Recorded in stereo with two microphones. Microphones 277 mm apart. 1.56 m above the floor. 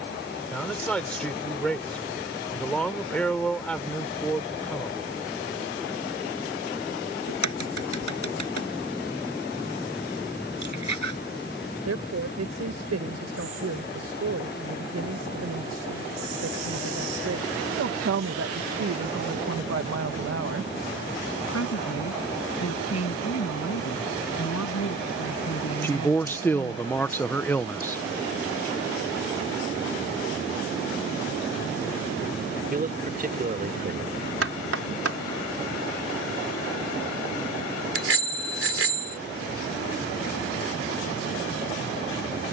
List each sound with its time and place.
0.5 s a man speaking: 5° left (ahead or behind)
7.3 s a crack: 85° left
11.8 s a woman speaking: 65° right (ahead or behind)
17.8 s a woman speaking: 60° right (ahead or behind)
21.5 s a woman speaking: 60° left (ahead or behind)
25.8 s a man speaking: 5° left (ahead or behind)
32.7 s a man speaking: 35° right (ahead or behind)
34.4 s knocking: 55° right (ahead or behind)
38.0 s a bicycle bell: 55° right (ahead or behind)